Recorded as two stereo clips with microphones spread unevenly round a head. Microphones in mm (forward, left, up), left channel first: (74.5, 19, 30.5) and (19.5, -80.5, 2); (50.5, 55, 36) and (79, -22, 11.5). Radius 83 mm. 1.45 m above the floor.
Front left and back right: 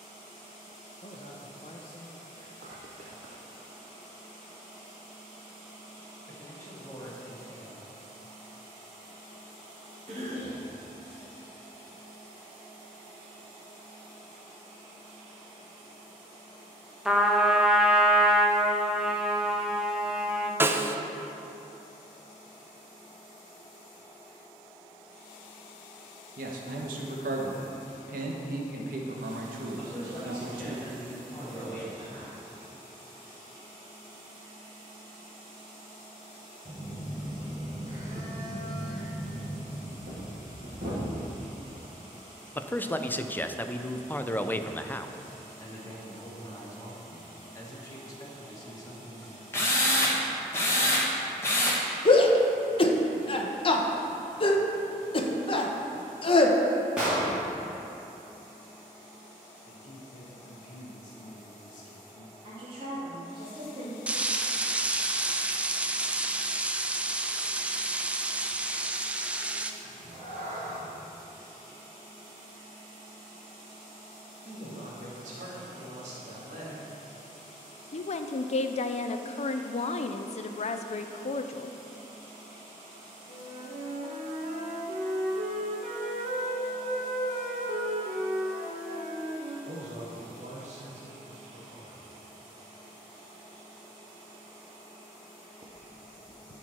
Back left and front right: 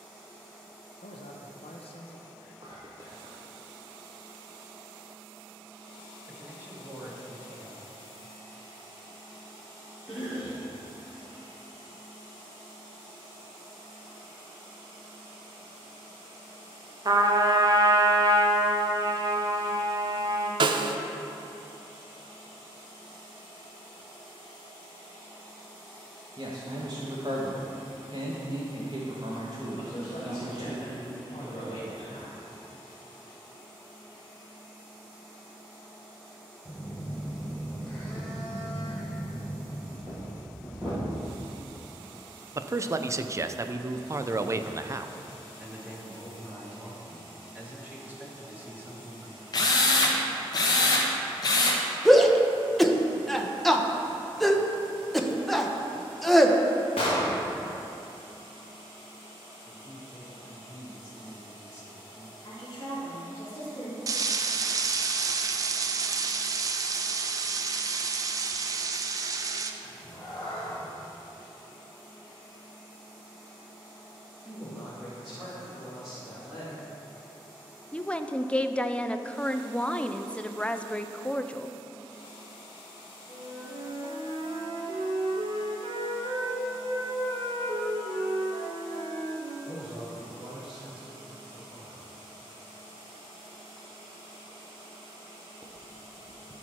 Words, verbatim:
Yes, I am a supercard. Pen, ink, and paper are my tools. That's the agenda. But first, let me suggest that we move farther away from the house. And the dame will open her eyes often, as if she expected to see something. You went and gave Diana currant wine instead of raspberry cordial.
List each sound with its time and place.
1.0 s a man speaking: 120° left, 0.9 m
2.4 s whispering: 130° right, 0.7 m
6.3 s a man speaking: straight ahead, 2 m
10.1 s a cough: 155° right, 2.5 m
17.1 s a trumpet: 35° right, 0.9 m
20.6 s a snare drum: 40° right, 0.6 m
26.4 s a man speaking: 140° right, 1.1 m
29.8 s a man speaking: 145° left, 3 m
36.6 s a phone buzzing: 165° left, 1.4 m
39.9 s breathing: 150° right, 2.5 m
42.5 s a man speaking: 15° right, 0.6 m
45.6 s a man speaking: 5° left, 2.5 m
49.5 s a drill: 125° left, 0.8 m
52.0 s a shout: 25° left, 1.0 m
57.0 s an explosion: 155° left, 2 m
59.7 s a man speaking: 40° left, 1.1 m
62.4 s a woman speaking: 175° right, 2.5 m
64.1 s frying: 25° right, 0.5 m
69.8 s a cat meowing: 165° right, 3 m
74.5 s a man speaking: 160° right, 2.5 m
77.9 s a woman speaking: 35° left, 0.5 m
83.3 s a flute: 100° right, 1.5 m
89.7 s a man speaking: 110° right, 2.5 m
95.6 s breathing: 170° right, 1.0 m